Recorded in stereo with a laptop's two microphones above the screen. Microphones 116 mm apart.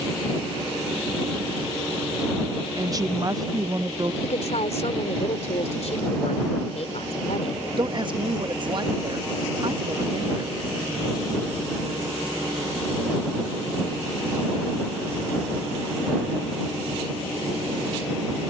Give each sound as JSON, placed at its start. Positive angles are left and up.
{"t": 2.8, "sound": "a woman speaking", "side_deg": -30}
{"t": 4.2, "sound": "a woman speaking", "side_deg": 70}
{"t": 7.8, "sound": "a woman speaking", "side_deg": -45}